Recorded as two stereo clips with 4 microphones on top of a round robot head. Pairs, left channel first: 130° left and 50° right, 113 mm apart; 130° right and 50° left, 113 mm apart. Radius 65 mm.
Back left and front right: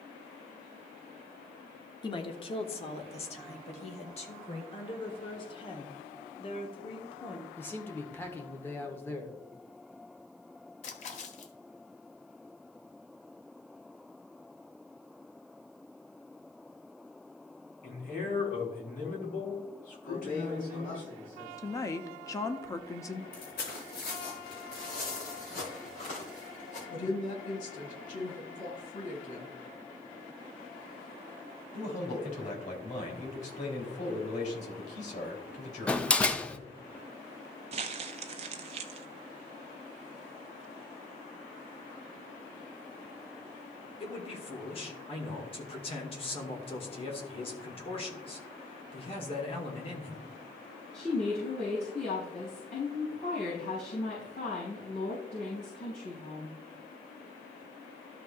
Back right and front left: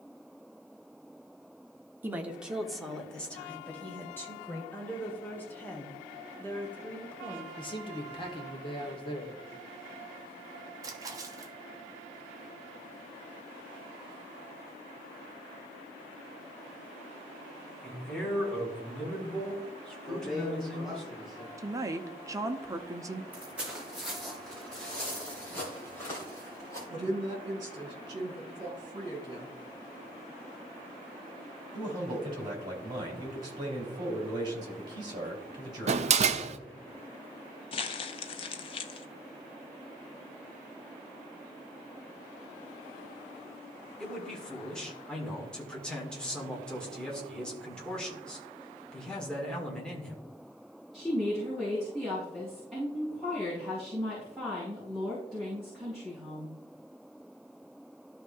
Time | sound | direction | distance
2.0 | a woman speaking | 110° left | 1.0 m
4.7 | a woman speaking | 160° left | 1.3 m
7.6 | a man speaking | 160° right | 1.5 m
10.8 | a splash | 110° left | 1.3 m
17.8 | a man speaking | 145° left | 4.5 m
20.0 | a man speaking | 140° left | 4.5 m
21.6 | a woman speaking | 90° left | 0.9 m
23.3 | footsteps | 130° left | 2 m
26.9 | a woman speaking | 105° left | 5 m
31.7 | a man speaking | 105° left | 3.5 m
35.9 | a door slam | 50° left | 0.6 m
37.7 | crumpling | 85° right | 0.5 m
44.0 | a man speaking | 150° left | 2 m
50.9 | a woman speaking | 140° left | 4.5 m